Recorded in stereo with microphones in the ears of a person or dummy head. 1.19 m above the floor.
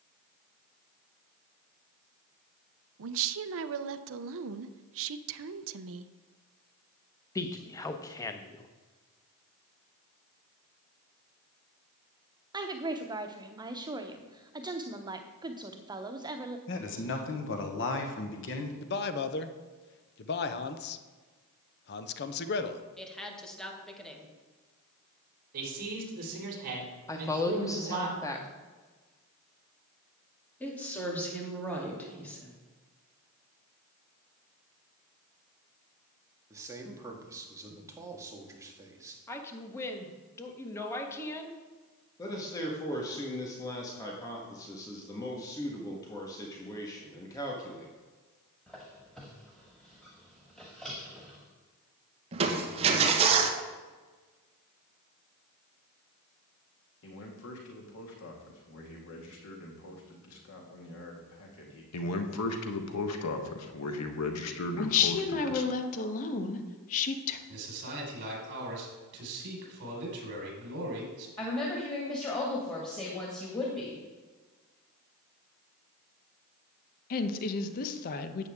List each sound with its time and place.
3.0 s a woman speaking: 70° right (ahead or behind), 0.7 m
7.3 s a man speaking: 15° left (ahead or behind), 0.8 m
12.5 s a woman speaking: 20° right (ahead or behind), 0.9 m
16.7 s a man speaking: 60° left (ahead or behind), 1.3 m
18.8 s a man speaking: 50° left (ahead or behind), 0.8 m
23.0 s a woman speaking: 5° left (ahead or behind), 1.7 m
25.5 s a man speaking: 45° right (ahead or behind), 4 m
27.1 s a woman speaking: 20° left (ahead or behind), 1.1 m
30.6 s a woman speaking: 10° left (ahead or behind), 3 m
36.5 s a man speaking: 15° right (ahead or behind), 1.8 m
39.3 s a woman speaking: 15° left (ahead or behind), 1.3 m
42.2 s a man speaking: 20° left (ahead or behind), 1.4 m
48.7 s a squeak: centre (ahead or behind), 1.1 m
52.3 s crushing: 35° right (ahead or behind), 1.3 m
57.0 s a man speaking: 70° left (ahead or behind), 2 m
61.9 s a man speaking: 80° left, 1.3 m
64.7 s a woman speaking: 40° left (ahead or behind), 1.1 m
67.5 s a man speaking: 55° right (ahead or behind), 4.5 m
71.4 s a woman speaking: 20° left (ahead or behind), 1.9 m
77.1 s a woman speaking: 50° left (ahead or behind), 0.9 m